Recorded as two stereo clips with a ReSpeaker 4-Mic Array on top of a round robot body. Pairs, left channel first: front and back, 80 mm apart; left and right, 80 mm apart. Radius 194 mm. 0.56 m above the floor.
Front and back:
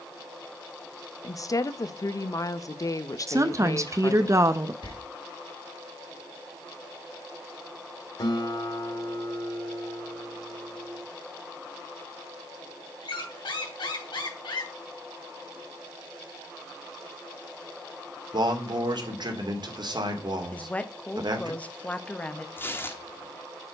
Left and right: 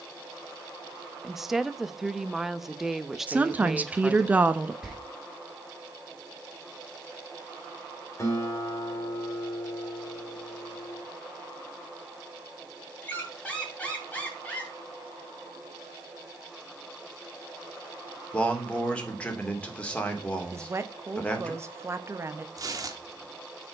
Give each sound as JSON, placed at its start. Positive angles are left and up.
{"t": 1.2, "sound": "a woman speaking", "azimuth_deg": -5, "distance_m": 1.0}
{"t": 3.3, "sound": "a woman speaking", "azimuth_deg": -155, "distance_m": 1.0}
{"t": 4.8, "sound": "a door slam", "azimuth_deg": -5, "distance_m": 5.0}
{"t": 8.2, "sound": "a guitar", "azimuth_deg": 35, "distance_m": 2.5}
{"t": 13.0, "sound": "a squeak", "azimuth_deg": 15, "distance_m": 4.0}
{"t": 18.3, "sound": "a man speaking", "azimuth_deg": 165, "distance_m": 2.5}
{"t": 20.5, "sound": "a woman speaking", "azimuth_deg": -60, "distance_m": 1.3}
{"t": 22.6, "sound": "tearing paper", "azimuth_deg": -55, "distance_m": 2.0}